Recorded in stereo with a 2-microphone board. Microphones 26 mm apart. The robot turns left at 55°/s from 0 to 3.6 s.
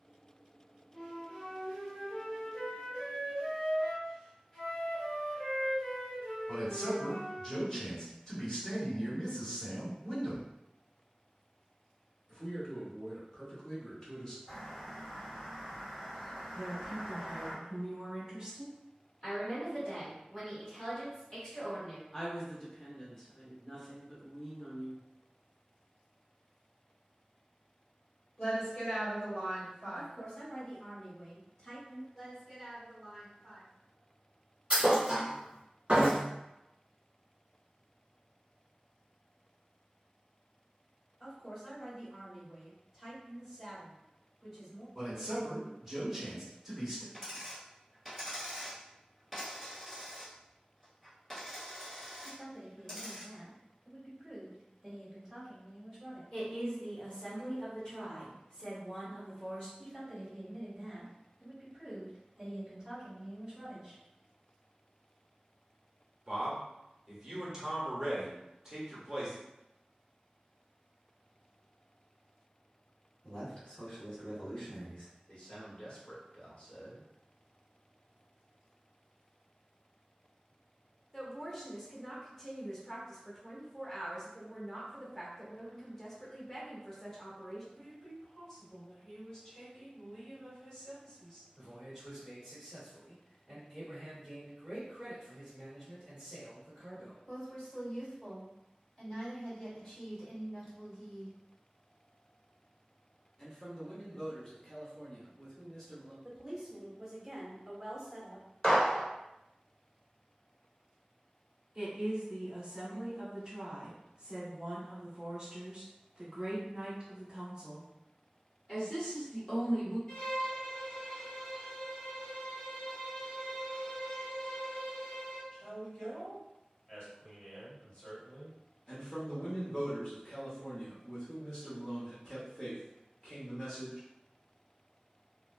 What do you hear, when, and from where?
0.9 s a flute: 170° left, 2.0 m; by 7.5 s 25° left, 2.0 m
6.5 s a man speaking: 20° left (ahead or behind), 1.8 m
12.3 s a man speaking: 25° left (ahead or behind), 0.8 m
14.5 s a bird: 15° left (ahead or behind), 1.8 m
16.6 s a woman speaking: 30° right (ahead or behind), 1.0 m
19.2 s a woman speaking: 25° left (ahead or behind), 1.4 m
22.1 s a woman speaking: 15° left (ahead or behind), 0.8 m
28.4 s a woman speaking: 35° left (ahead or behind), 1.4 m
29.9 s a woman speaking: 25° left (ahead or behind), 1.1 m
32.1 s a woman speaking: 5° left (ahead or behind), 1.0 m
34.7 s a thud: 40° right (ahead or behind), 1.2 m
41.2 s a woman speaking: 20° right (ahead or behind), 1.4 m
45.0 s a man speaking: 20° right (ahead or behind), 1.4 m
47.1 s a dropped coin: 5° left (ahead or behind), 1.3 m
52.2 s a woman speaking: 10° right (ahead or behind), 1.3 m
56.3 s a woman speaking: 30° left (ahead or behind), 1.0 m
59.8 s a woman speaking: 25° right (ahead or behind), 1.7 m
66.3 s a man speaking: 25° right (ahead or behind), 0.8 m
73.2 s a man speaking: 35° left (ahead or behind), 1.6 m
75.3 s a man speaking: 40° left (ahead or behind), 1.0 m
81.1 s a woman speaking: 15° left (ahead or behind), 0.8 m
87.7 s a woman speaking: 25° left (ahead or behind), 1.5 m
91.6 s a man speaking: centre (ahead or behind), 1.6 m
97.3 s a woman speaking: 10° left (ahead or behind), 1.6 m
103.4 s a man speaking: 20° left (ahead or behind), 0.8 m
106.2 s a woman speaking: 10° right (ahead or behind), 0.9 m
108.6 s a gunshot: 20° left (ahead or behind), 0.6 m
111.8 s a woman speaking: 30° right (ahead or behind), 1.0 m
118.7 s a woman speaking: 25° left (ahead or behind), 1.2 m
120.1 s a violin: 20° left (ahead or behind), 1.0 m
125.5 s a man speaking: 35° left (ahead or behind), 1.4 m
128.9 s a man speaking: 15° left (ahead or behind), 0.9 m